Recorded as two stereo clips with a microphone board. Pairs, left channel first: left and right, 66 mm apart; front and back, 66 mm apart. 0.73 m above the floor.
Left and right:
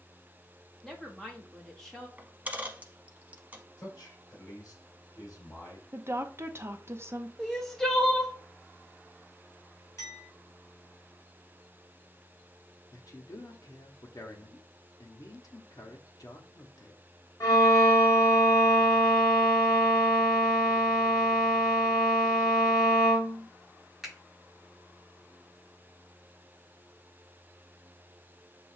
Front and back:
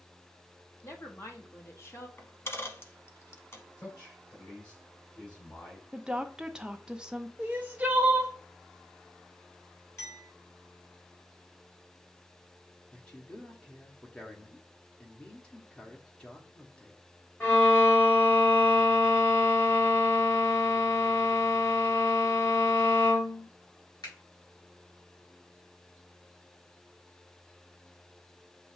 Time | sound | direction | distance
0.8 | a woman speaking | 15° left | 1.2 m
2.2 | a dropped coin | 35° right | 0.8 m
3.8 | a man speaking | 45° left | 2.5 m
5.9 | a woman speaking | 110° right | 0.5 m
7.4 | crying | 165° left | 0.7 m
10.0 | a clink | 45° left | 3 m
12.9 | a man speaking | 70° left | 1.0 m
17.4 | a violin | 55° left | 1.7 m
24.0 | a finger snap | 5° right | 1.5 m